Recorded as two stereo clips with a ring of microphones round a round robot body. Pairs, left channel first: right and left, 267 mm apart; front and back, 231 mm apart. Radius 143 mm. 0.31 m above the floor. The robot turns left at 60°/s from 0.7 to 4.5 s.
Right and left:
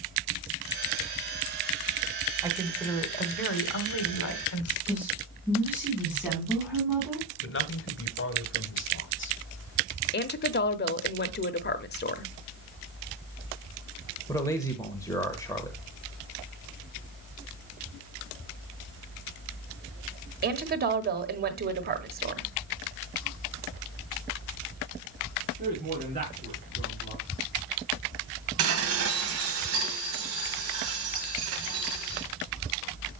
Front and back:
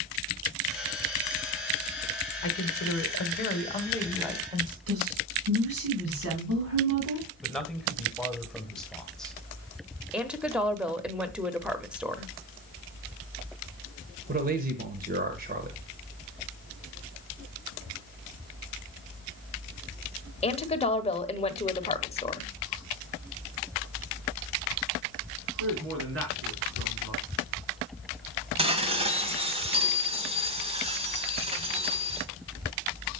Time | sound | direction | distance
2.4 | a woman speaking | 15° left | 1.7 m
4.9 | a woman speaking | 175° left | 3 m
7.4 | a man speaking | 85° right | 1.6 m
10.1 | a woman speaking | 95° right | 1.0 m
14.3 | a man speaking | 165° right | 1.2 m
20.4 | a woman speaking | 55° left | 1.4 m
25.6 | a man speaking | 155° left | 4 m
28.6 | dishes clattering | 115° left | 1.9 m